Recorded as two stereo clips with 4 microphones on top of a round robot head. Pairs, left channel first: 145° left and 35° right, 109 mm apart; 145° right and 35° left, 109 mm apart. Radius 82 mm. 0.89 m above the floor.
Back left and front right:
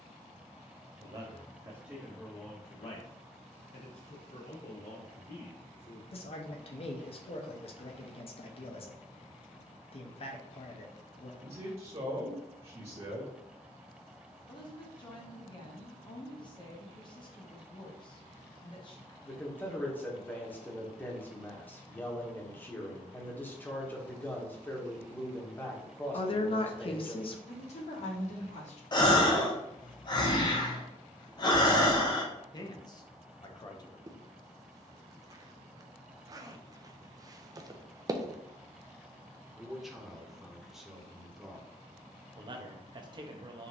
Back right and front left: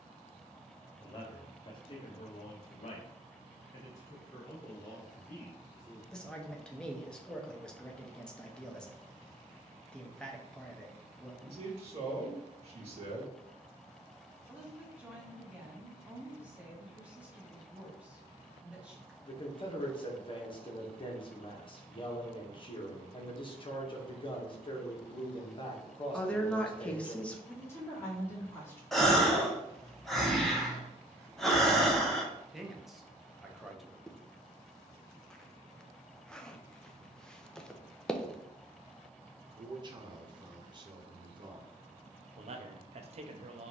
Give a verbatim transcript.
The latter has taken her along tonight, and it took her uncle long to leave. This argument, to me, historically, was directed against idealism. The emphatic part of it was... Is it so? She said. Elizabeth joined again, only to say that her sister was worse, and that she... The Confederates advanced in a dense mass, yelling and cheering, and the discharge of the guns fairly blew them back across the... Are there not cases? We can timber island in a posture. Ants, I cried to her. The poor child found herself in the dark. The latter had taken her along.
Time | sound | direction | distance
1.0 | a man speaking | 80° right | 1.3 m
6.1 | a man speaking | 130° left | 1.0 m
11.4 | a man speaking | 10° left | 1.7 m
14.5 | a woman speaking | 110° left | 1.5 m
19.2 | a man speaking | 145° right | 1.3 m
26.1 | a woman speaking | 135° left | 0.9 m
27.5 | a woman speaking | 145° left | 1.7 m
28.9 | a gasp | 125° left | 1.1 m
32.5 | a man speaking | 120° left | 0.9 m
34.1 | a zipper | 65° right | 0.6 m
39.5 | a man speaking | 55° left | 1.1 m
42.4 | a man speaking | 10° left | 0.7 m